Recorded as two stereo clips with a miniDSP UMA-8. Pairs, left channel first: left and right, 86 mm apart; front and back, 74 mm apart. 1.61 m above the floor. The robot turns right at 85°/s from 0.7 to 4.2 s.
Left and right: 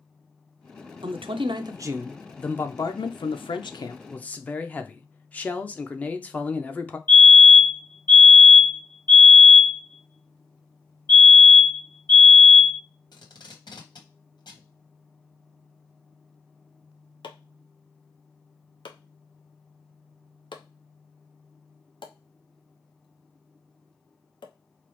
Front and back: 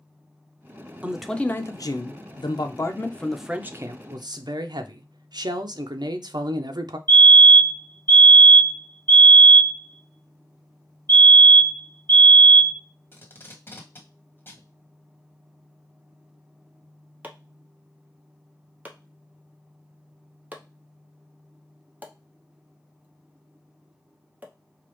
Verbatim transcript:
On the twenty-ninth of June, the bombardment from the French camp was very heavy, shells and grenades falling in every part.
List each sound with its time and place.
1.0 s a man speaking: 110° right, 0.5 m; by 7.0 s 160° left, 0.5 m
7.1 s a fire alarm: 155° left, 2.5 m
13.1 s tape being pulled: 60° left, 1.1 m
17.2 s chopping: 110° left, 0.7 m